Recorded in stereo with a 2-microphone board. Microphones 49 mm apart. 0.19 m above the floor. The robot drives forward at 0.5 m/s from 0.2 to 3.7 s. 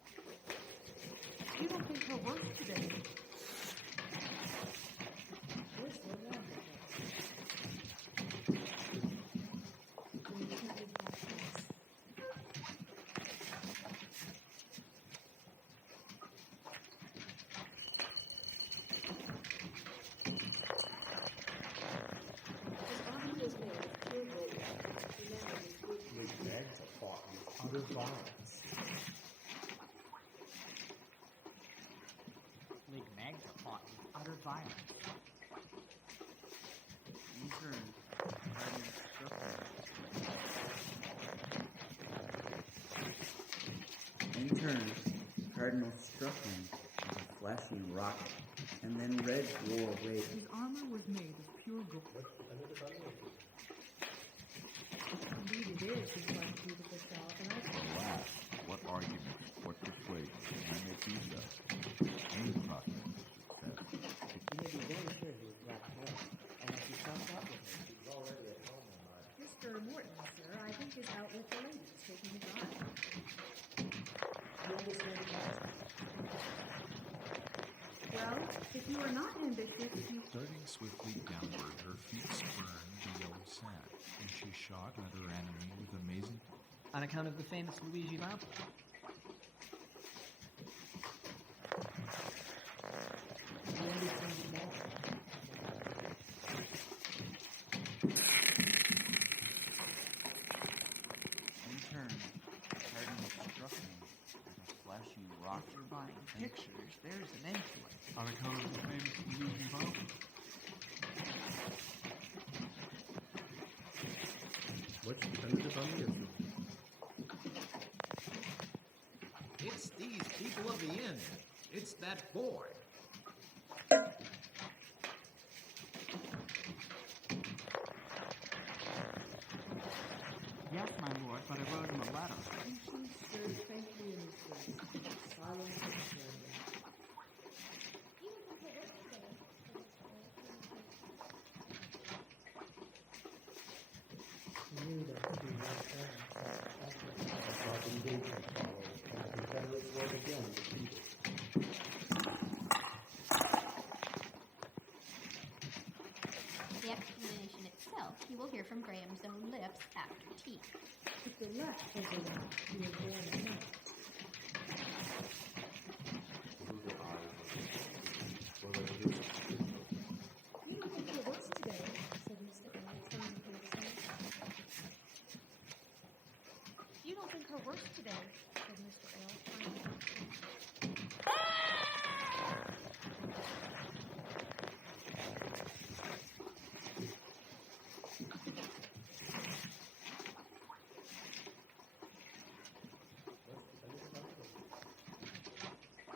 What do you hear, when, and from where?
1.6 s a woman speaking: 30° right (ahead or behind), 1.4 m
3.3 s tearing paper: 10° right (ahead or behind), 4.5 m
5.8 s a woman speaking: 10° right (ahead or behind), 5 m
10.3 s a woman speaking: 75° right (ahead or behind), 6.5 m
12.2 s a flute: 85° left, 6.5 m
17.6 s a rattle: 75° left (ahead or behind), 1.5 m
22.9 s a woman speaking: 5° right (ahead or behind), 9 m
26.1 s a man speaking: 70° left (ahead or behind), 4.5 m
32.9 s a man speaking: 30° left (ahead or behind), 1.5 m
37.3 s a man speaking: 55° left (ahead or behind), 2.0 m
44.3 s a man speaking: 65° left (ahead or behind), 3.5 m
50.3 s a woman speaking: 40° left (ahead or behind), 1.5 m
52.1 s a man speaking: 40° right (ahead or behind), 7.5 m
55.4 s a woman speaking: 40° left (ahead or behind), 3 m
57.7 s a man speaking: 35° left (ahead or behind), 1.2 m
64.5 s a man speaking: 35° left (ahead or behind), 4.5 m
67.9 s a man speaking: 70° right (ahead or behind), 7 m
69.4 s a woman speaking: 50° left (ahead or behind), 3 m
74.6 s a man speaking: 80° right, 8 m
78.1 s a woman speaking: 40° right (ahead or behind), 3 m
80.3 s a man speaking: 5° left (ahead or behind), 1.6 m
86.9 s a man speaking: 20° right (ahead or behind), 1.1 m
93.8 s a man speaking: 20° right (ahead or behind), 5 m
98.2 s frying: 35° right (ahead or behind), 1.1 m
101.6 s a man speaking: 5° right (ahead or behind), 1.2 m
105.5 s a woman speaking: 10° right (ahead or behind), 1.3 m
108.2 s a man speaking: 15° left (ahead or behind), 1.7 m
115.0 s a man speaking: 55° right (ahead or behind), 2 m
119.6 s a man speaking: 5° left (ahead or behind), 1.9 m
123.9 s a cowbell: 55° right (ahead or behind), 0.6 m
130.7 s a woman speaking: 25° right (ahead or behind), 1.5 m
132.6 s a woman speaking: 10° left (ahead or behind), 3.5 m
138.2 s a woman speaking: 15° right (ahead or behind), 4 m
144.7 s a man speaking: 70° right (ahead or behind), 5.5 m
147.4 s a man speaking: 65° right (ahead or behind), 5.5 m
152.1 s crushing: 85° left, 5.5 m
156.8 s a woman speaking: 15° left (ahead or behind), 1.7 m
161.2 s a woman speaking: 65° right (ahead or behind), 2.5 m
163.9 s a cowbell: 85° left, 6 m
166.6 s a man speaking: 75° right (ahead or behind), 7 m
170.7 s a woman speaking: 75° left (ahead or behind), 5.5 m
177.0 s a woman speaking: 20° right (ahead or behind), 1.2 m
181.3 s a scream: 25° right (ahead or behind), 1.8 m
193.4 s a man speaking: 70° right (ahead or behind), 6.5 m